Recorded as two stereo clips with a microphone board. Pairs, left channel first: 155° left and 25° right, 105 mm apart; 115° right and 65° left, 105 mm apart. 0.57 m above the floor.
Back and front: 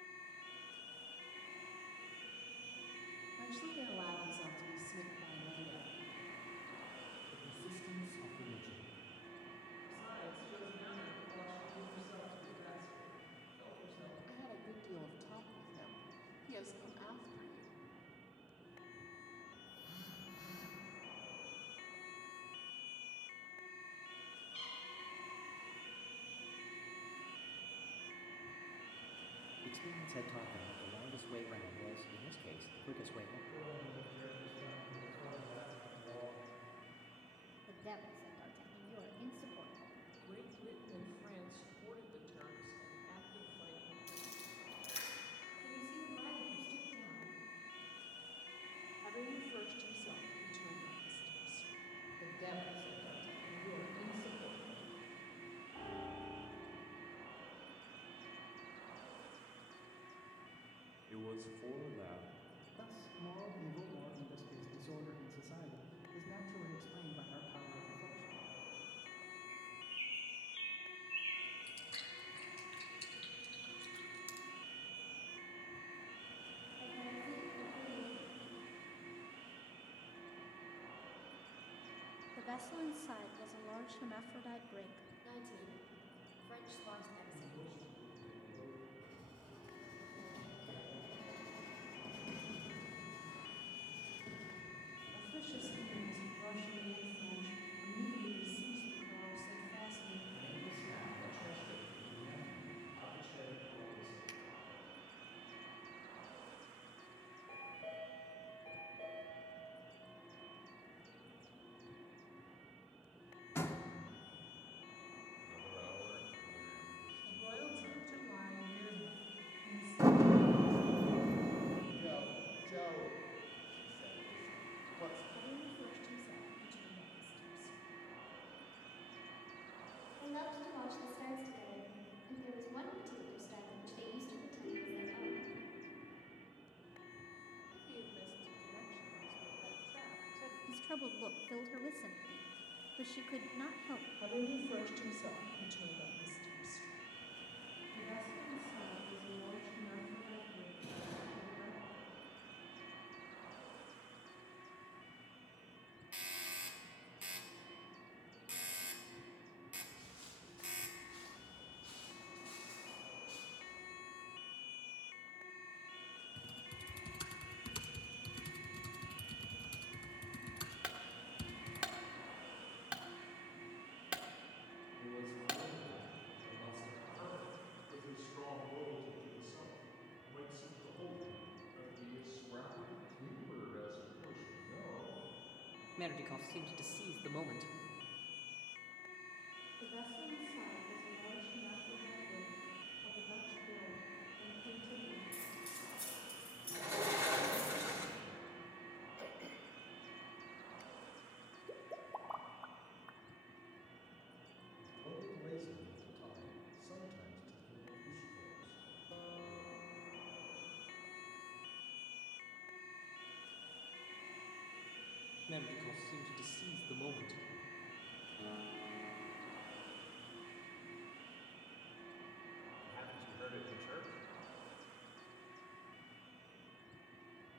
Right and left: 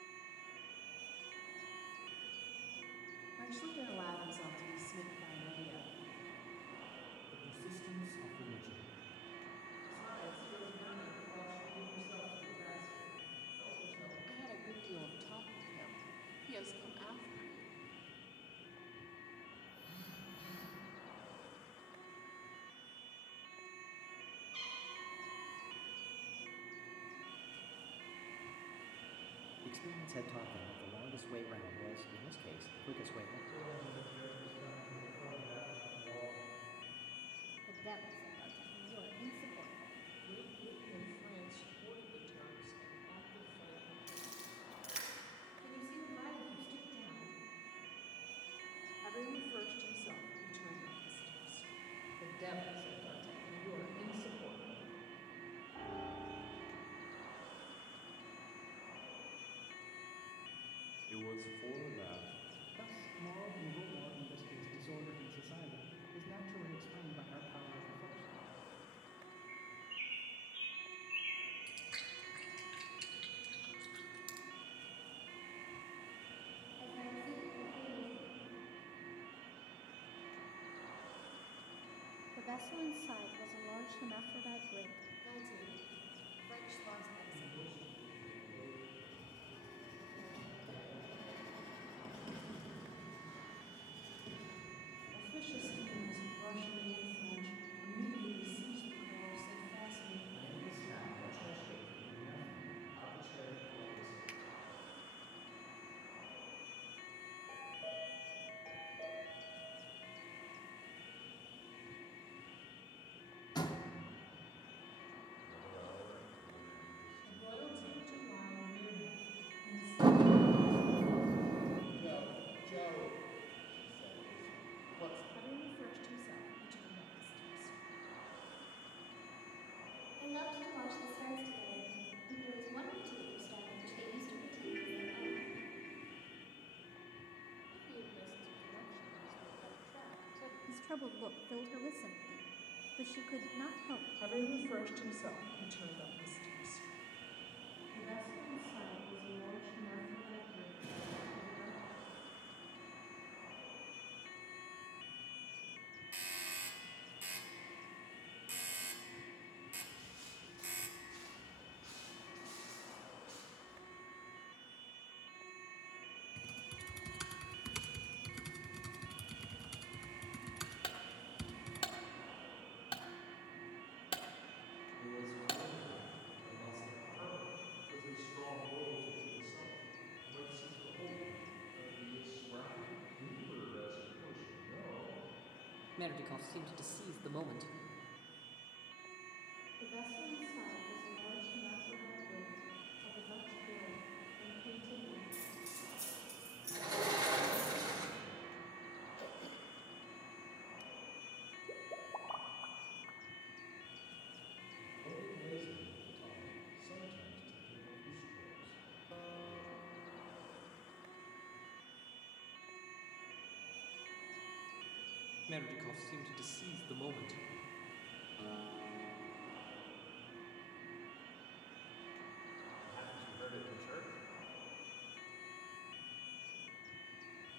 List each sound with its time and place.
3.4 s a woman speaking: 45° right, 0.9 m
7.3 s a man speaking: 110° left, 1.5 m
9.9 s a woman speaking: 130° left, 5 m
14.3 s a woman speaking: 160° left, 0.9 m
19.7 s a phone buzzing: 145° right, 3 m
24.5 s a cat meowing: 155° left, 4 m
29.6 s a man speaking: 110° left, 0.6 m
33.5 s a man speaking: 150° left, 6 m
37.7 s a woman speaking: 20° left, 0.7 m
40.2 s a woman speaking: 125° right, 2.0 m
44.1 s a camera shutter: 150° left, 3.5 m
45.6 s a woman speaking: 145° left, 4 m
49.0 s a woman speaking: straight behind, 1.3 m
52.2 s a woman speaking: 150° left, 2.5 m
55.8 s a piano: straight behind, 3.5 m
61.1 s a man speaking: 65° right, 0.7 m
62.8 s a man speaking: 135° left, 1.2 m
69.5 s a bird: 135° left, 2.5 m
71.7 s chewing: 150° left, 1.4 m
74.3 s a pop: 45° left, 0.7 m
76.8 s a woman speaking: 160° left, 3.5 m
82.4 s a woman speaking: 70° left, 0.7 m
85.2 s a woman speaking: 170° right, 2.5 m
87.3 s a man speaking: 135° left, 6 m
89.0 s writing: 110° left, 5.5 m
95.1 s a woman speaking: 95° left, 3 m
100.3 s a man speaking: 125° left, 4.5 m
104.3 s a finger snap: 5° right, 0.6 m
107.5 s a chime: 150° left, 4 m
113.5 s a door slam: 145° right, 0.6 m
115.4 s a man speaking: 105° right, 1.6 m
117.2 s a woman speaking: 135° right, 2.5 m
120.0 s a door slam: 30° left, 0.7 m
122.0 s a man speaking: 140° right, 3 m
125.3 s a woman speaking: 160° left, 2.5 m
130.2 s a woman speaking: 100° left, 4 m
134.6 s a ringtone: 160° left, 0.8 m
137.7 s a woman speaking: 75° right, 1.3 m
140.7 s a woman speaking: 75° left, 0.6 m
144.2 s a woman speaking: straight ahead, 1.7 m
147.9 s a woman speaking: 140° left, 4 m
150.8 s a gunshot: 140° left, 5.5 m
156.1 s a doorbell: 30° left, 1.1 m
159.9 s footsteps: 115° left, 6 m; by 163.8 s 130° left, 6 m
166.4 s typing on a keyboard: 155° left, 0.6 m
170.8 s a clunk: 100° right, 0.9 m
175.0 s a man speaking: 120° left, 5.5 m
177.0 s a man speaking: 115° left, 5 m
182.0 s a man speaking: 115° left, 2.5 m
186.0 s a man speaking: 55° left, 0.9 m
189.8 s a woman speaking: 120° left, 1.8 m
195.3 s keys jangling: 130° left, 4 m
196.7 s a sliding door: 35° left, 1.3 m
199.2 s throat clearing: 95° right, 0.9 m
201.7 s a pop: 110° right, 0.7 m
204.8 s a man speaking: 140° right, 3.5 m
209.1 s a guitar: 170° left, 1.0 m
215.5 s a man speaking: 155° left, 1.1 m
218.4 s a guitar: 150° left, 4 m
222.8 s a man speaking: 160° right, 2 m